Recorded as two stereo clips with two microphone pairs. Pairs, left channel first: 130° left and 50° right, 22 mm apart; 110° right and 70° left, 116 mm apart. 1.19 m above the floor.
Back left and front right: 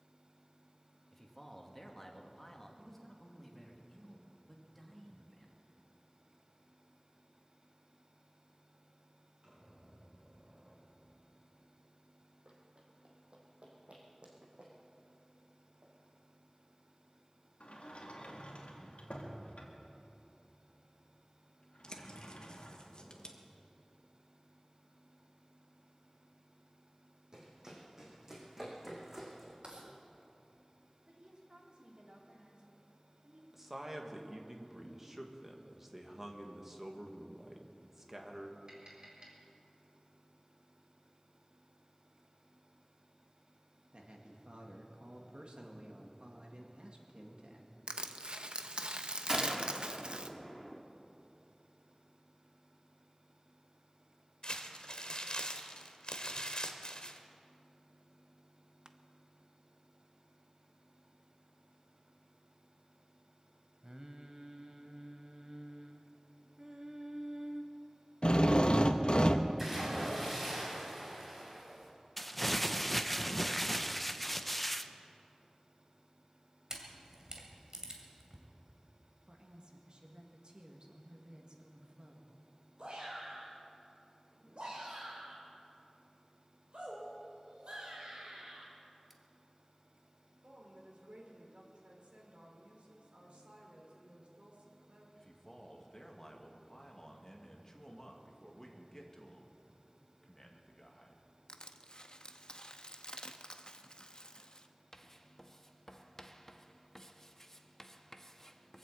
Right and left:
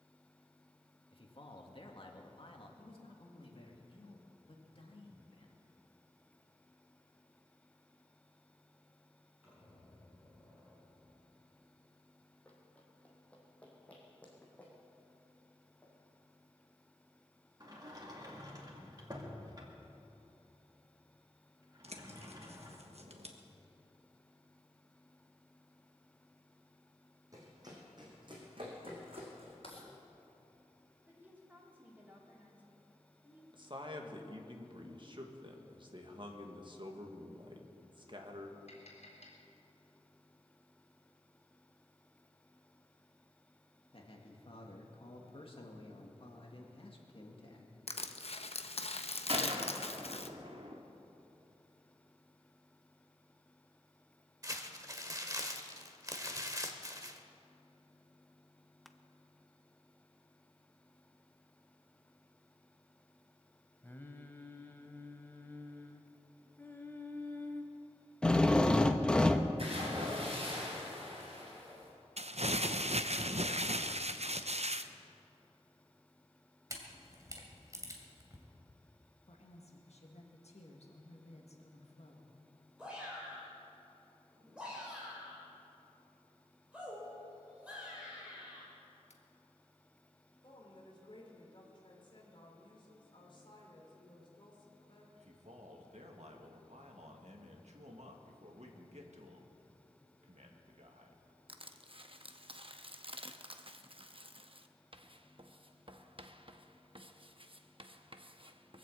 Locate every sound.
1.1 s a man speaking: 150° right, 1.8 m
2.8 s a man speaking: 150° right, 2.5 m
9.4 s a squeak: 5° right, 7.5 m
12.4 s running footsteps: 35° right, 2.5 m; by 15.9 s 30° right, 5.5 m
17.6 s a sliding door: 125° left, 2 m
21.8 s a bird: 90° left, 1.4 m
27.3 s running footsteps: 10° left, 4 m; by 29.5 s 35° left, 5 m
29.6 s writing: 75° right, 4 m
31.1 s a woman speaking: 5° right, 3 m
33.5 s a man speaking: 25° left, 1.6 m
38.7 s tapping: 95° right, 4 m
43.9 s a man speaking: 75° right, 2 m
47.9 s crushing: 85° right, 0.8 m
49.3 s a gunshot: 40° left, 1.3 m
54.4 s crumpling: 115° left, 1.1 m
58.9 s crushing: 20° right, 0.7 m
63.8 s singing: 55° right, 1.1 m
68.2 s a drill: 170° left, 0.7 m
69.6 s a splash: 30° left, 5 m
72.2 s crumpling: 45° left, 0.6 m
76.7 s a camera shutter: 10° left, 2.5 m
79.3 s a woman speaking: 90° right, 1.6 m
82.8 s a shout: 10° right, 4 m
89.1 s scissors: 130° right, 1.3 m
90.4 s a woman speaking: 65° right, 3.5 m
95.2 s a man speaking: 70° left, 1.9 m
101.5 s crushing: 95° left, 0.7 m
104.9 s writing: 70° left, 0.7 m